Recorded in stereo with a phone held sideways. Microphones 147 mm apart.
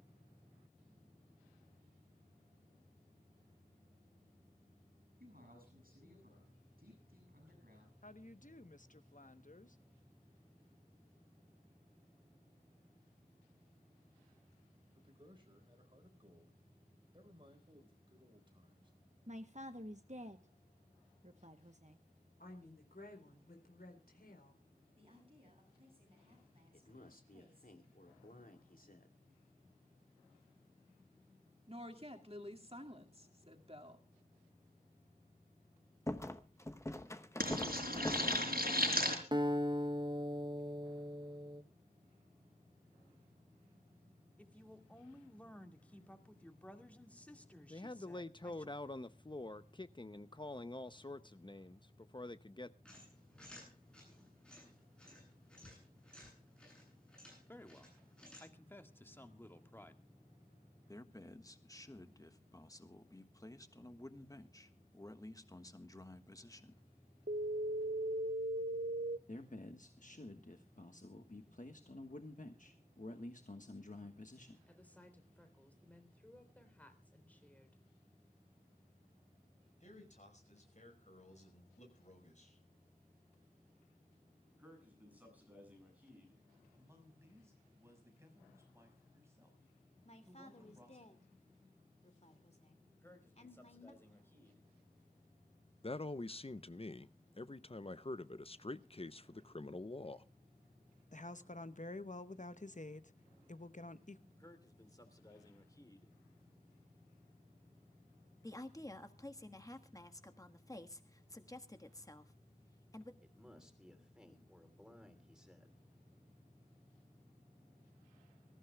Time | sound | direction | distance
5.2 | a man speaking | 65° right (ahead or behind) | 7 m
8.0 | a woman speaking | 55° left (ahead or behind) | 0.9 m
14.9 | a man speaking | 30° right (ahead or behind) | 4.5 m
19.3 | a man speaking | 50° right (ahead or behind) | 0.9 m
22.4 | a woman speaking | 75° left (ahead or behind) | 4 m
25.0 | a woman speaking | 35° right (ahead or behind) | 9 m
26.7 | a man speaking | 65° left (ahead or behind) | 2.5 m
31.7 | a woman speaking | 40° right (ahead or behind) | 2 m
36.1 | a rattle | 20° left (ahead or behind) | 0.9 m
37.4 | frying | 70° right (ahead or behind) | 4.5 m
39.3 | a guitar | 30° right (ahead or behind) | 1.1 m
44.4 | a woman speaking | 10° left (ahead or behind) | 2 m
47.7 | a man speaking | 30° left (ahead or behind) | 0.6 m
52.9 | a squeak | 5° left (ahead or behind) | 9.5 m
57.5 | a man speaking | 15° left (ahead or behind) | 1.7 m
60.9 | a man speaking | 20° left (ahead or behind) | 1.4 m
67.3 | an alarm | 70° right (ahead or behind) | 0.5 m
69.3 | a man speaking | 55° left (ahead or behind) | 1.3 m
74.7 | a woman speaking | 10° left (ahead or behind) | 3 m
79.8 | a man speaking | 50° left (ahead or behind) | 5.5 m
84.5 | a man speaking | 10° right (ahead or behind) | 7.5 m
86.7 | a man speaking | 15° right (ahead or behind) | 5.5 m
90.0 | a man speaking | 45° left (ahead or behind) | 2.5 m
92.9 | a man speaking | 15° left (ahead or behind) | 4 m
95.8 | a man speaking | 40° left (ahead or behind) | 0.6 m
101.1 | a woman speaking | 55° left (ahead or behind) | 0.9 m
104.3 | a man speaking | 25° left (ahead or behind) | 2.5 m
108.4 | a woman speaking | 20° left (ahead or behind) | 1.4 m
113.2 | a man speaking | 5° right (ahead or behind) | 3 m